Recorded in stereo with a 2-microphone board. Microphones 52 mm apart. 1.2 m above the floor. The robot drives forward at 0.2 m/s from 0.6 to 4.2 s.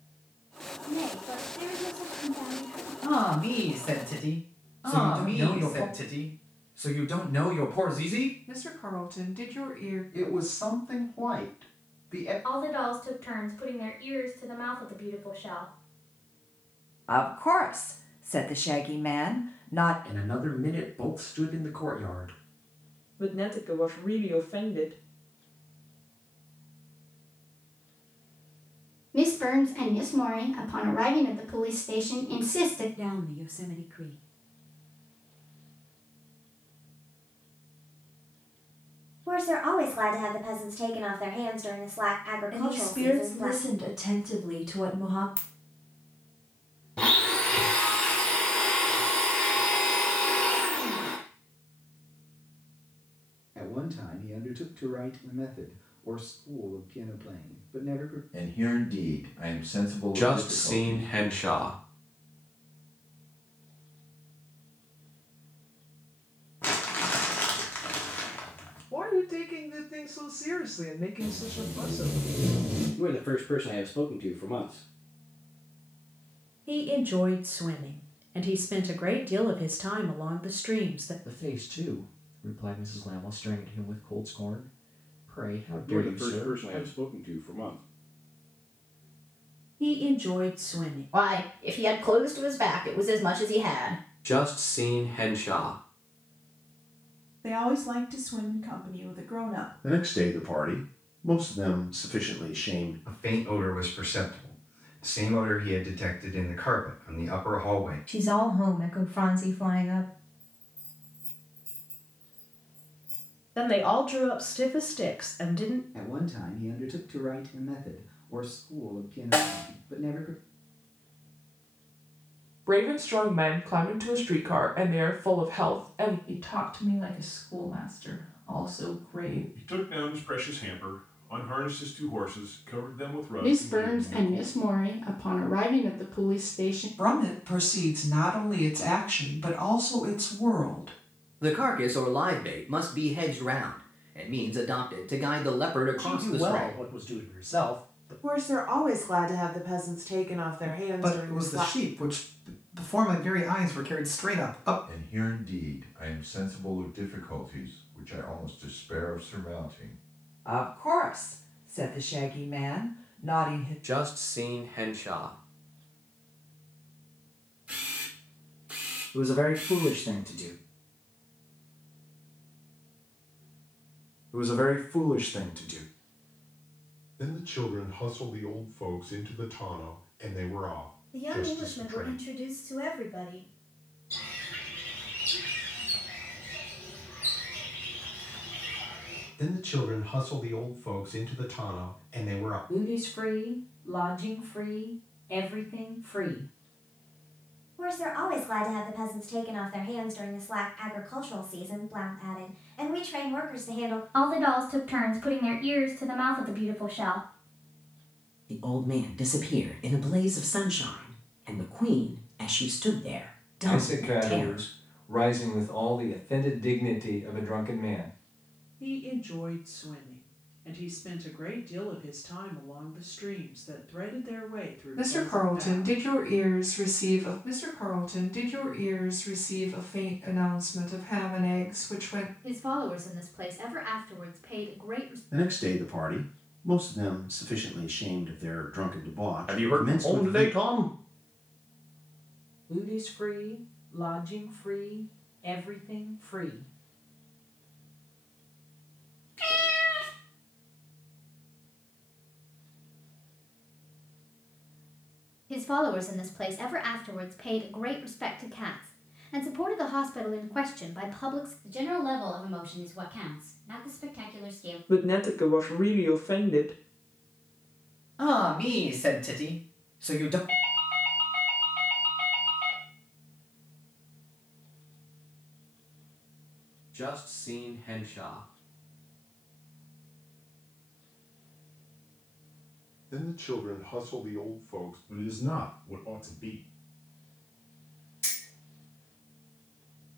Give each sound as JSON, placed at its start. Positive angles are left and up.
{"t": 0.9, "sound": "a woman speaking", "side_deg": 65, "distance_m": 1.5}
{"t": 3.0, "sound": "a man speaking", "side_deg": 50, "distance_m": 1.6}
{"t": 4.8, "sound": "a man speaking", "side_deg": 60, "distance_m": 1.2}
{"t": 8.5, "sound": "a woman speaking", "side_deg": 35, "distance_m": 1.0}
{"t": 10.1, "sound": "a woman speaking", "side_deg": 50, "distance_m": 1.9}
{"t": 12.4, "sound": "a woman speaking", "side_deg": 70, "distance_m": 1.6}
{"t": 17.1, "sound": "a woman speaking", "side_deg": 45, "distance_m": 0.5}
{"t": 20.0, "sound": "a man speaking", "side_deg": 55, "distance_m": 1.5}
{"t": 23.2, "sound": "a woman speaking", "side_deg": 70, "distance_m": 0.8}
{"t": 29.1, "sound": "a woman speaking", "side_deg": 30, "distance_m": 1.5}
{"t": 32.9, "sound": "a woman speaking", "side_deg": -40, "distance_m": 1.1}
{"t": 39.3, "sound": "a woman speaking", "side_deg": -40, "distance_m": 0.9}
{"t": 42.5, "sound": "a woman speaking", "side_deg": -5, "distance_m": 1.6}
{"t": 45.4, "sound": "a ringtone", "side_deg": -45, "distance_m": 0.5}
{"t": 47.0, "sound": "a blender", "side_deg": 20, "distance_m": 0.5}
{"t": 53.5, "sound": "a man speaking", "side_deg": -15, "distance_m": 1.2}
{"t": 58.3, "sound": "a man speaking", "side_deg": 65, "distance_m": 0.9}
{"t": 60.1, "sound": "a man speaking", "side_deg": 20, "distance_m": 0.7}
{"t": 66.6, "sound": "crumpling", "side_deg": 40, "distance_m": 0.6}
{"t": 68.9, "sound": "a woman speaking", "side_deg": 10, "distance_m": 0.8}
{"t": 71.2, "sound": "tape being pulled", "side_deg": -25, "distance_m": 0.8}
{"t": 73.0, "sound": "a man speaking", "side_deg": 80, "distance_m": 0.6}
{"t": 76.7, "sound": "a woman speaking", "side_deg": -40, "distance_m": 0.6}
{"t": 81.2, "sound": "a man speaking", "side_deg": 80, "distance_m": 1.6}
{"t": 85.9, "sound": "a man speaking", "side_deg": 65, "distance_m": 1.2}
{"t": 89.8, "sound": "a woman speaking", "side_deg": -55, "distance_m": 0.9}
{"t": 91.1, "sound": "a man speaking", "side_deg": -90, "distance_m": 0.9}
{"t": 94.2, "sound": "a man speaking", "side_deg": 60, "distance_m": 0.8}
{"t": 97.4, "sound": "a woman speaking", "side_deg": -75, "distance_m": 0.7}
{"t": 99.8, "sound": "a man speaking", "side_deg": 10, "distance_m": 0.6}
{"t": 103.0, "sound": "a man speaking", "side_deg": 60, "distance_m": 1.8}
{"t": 108.1, "sound": "a woman speaking", "side_deg": 30, "distance_m": 1.2}
{"t": 110.4, "sound": "a bell", "side_deg": 45, "distance_m": 1.8}
{"t": 113.6, "sound": "a woman speaking", "side_deg": 20, "distance_m": 0.7}
{"t": 115.9, "sound": "a man speaking", "side_deg": 10, "distance_m": 1.2}
{"t": 119.3, "sound": "a snare drum", "side_deg": 50, "distance_m": 0.9}
{"t": 122.7, "sound": "a woman speaking", "side_deg": -80, "distance_m": 0.8}
{"t": 126.3, "sound": "a woman speaking", "side_deg": 50, "distance_m": 1.8}
{"t": 129.6, "sound": "a man speaking", "side_deg": 70, "distance_m": 1.8}
{"t": 133.4, "sound": "a woman speaking", "side_deg": 70, "distance_m": 0.5}
{"t": 137.0, "sound": "a woman speaking", "side_deg": 45, "distance_m": 1.8}
{"t": 141.4, "sound": "a man speaking", "side_deg": -35, "distance_m": 0.7}
{"t": 146.0, "sound": "a man speaking", "side_deg": 50, "distance_m": 1.4}
{"t": 148.2, "sound": "a woman speaking", "side_deg": -60, "distance_m": 0.8}
{"t": 150.7, "sound": "a man speaking", "side_deg": 5, "distance_m": 0.9}
{"t": 154.9, "sound": "a man speaking", "side_deg": 50, "distance_m": 2.0}
{"t": 160.4, "sound": "a woman speaking", "side_deg": 65, "distance_m": 1.9}
{"t": 163.8, "sound": "a man speaking", "side_deg": -65, "distance_m": 0.5}
{"t": 167.7, "sound": "a camera shutter", "side_deg": -25, "distance_m": 1.2}
{"t": 169.1, "sound": "a man speaking", "side_deg": 65, "distance_m": 1.0}
{"t": 174.3, "sound": "a man speaking", "side_deg": 30, "distance_m": 0.7}
{"t": 177.2, "sound": "a man speaking", "side_deg": 60, "distance_m": 1.9}
{"t": 181.1, "sound": "a woman speaking", "side_deg": 85, "distance_m": 1.2}
{"t": 184.1, "sound": "a bird", "side_deg": 65, "distance_m": 2.0}
{"t": 189.4, "sound": "a man speaking", "side_deg": 55, "distance_m": 2.0}
{"t": 192.7, "sound": "a woman speaking", "side_deg": 60, "distance_m": 1.7}
{"t": 197.8, "sound": "a woman speaking", "side_deg": 15, "distance_m": 1.4}
{"t": 204.1, "sound": "a woman speaking", "side_deg": -40, "distance_m": 1.3}
{"t": 208.5, "sound": "a woman speaking", "side_deg": -5, "distance_m": 1.0}
{"t": 213.6, "sound": "a man speaking", "side_deg": 80, "distance_m": 1.4}
{"t": 218.8, "sound": "a woman speaking", "side_deg": 45, "distance_m": 1.4}
{"t": 225.0, "sound": "a woman speaking", "side_deg": 80, "distance_m": 1.4}
{"t": 227.4, "sound": "a woman speaking", "side_deg": 75, "distance_m": 1.8}
{"t": 232.4, "sound": "a woman speaking", "side_deg": -55, "distance_m": 0.9}
{"t": 235.3, "sound": "a man speaking", "side_deg": -55, "distance_m": 1.2}
{"t": 239.5, "sound": "a man speaking", "side_deg": -20, "distance_m": 0.6}
{"t": 242.7, "sound": "a woman speaking", "side_deg": 85, "distance_m": 1.4}
{"t": 249.4, "sound": "a cat meowing", "side_deg": 40, "distance_m": 0.9}
{"t": 255.5, "sound": "a woman speaking", "side_deg": 10, "distance_m": 0.7}
{"t": 261.6, "sound": "a woman speaking", "side_deg": -35, "distance_m": 1.4}
{"t": 264.9, "sound": "a woman speaking", "side_deg": 75, "distance_m": 0.6}
{"t": 268.2, "sound": "a man speaking", "side_deg": 20, "distance_m": 1.1}
{"t": 270.5, "sound": "a ringtone", "side_deg": 45, "distance_m": 2.0}
{"t": 276.9, "sound": "a man speaking", "side_deg": 65, "distance_m": 1.7}
{"t": 283.1, "sound": "a man speaking", "side_deg": 75, "distance_m": 1.3}
{"t": 285.1, "sound": "a man speaking", "side_deg": 50, "distance_m": 1.7}
{"t": 288.2, "sound": "keys jangling", "side_deg": 55, "distance_m": 1.2}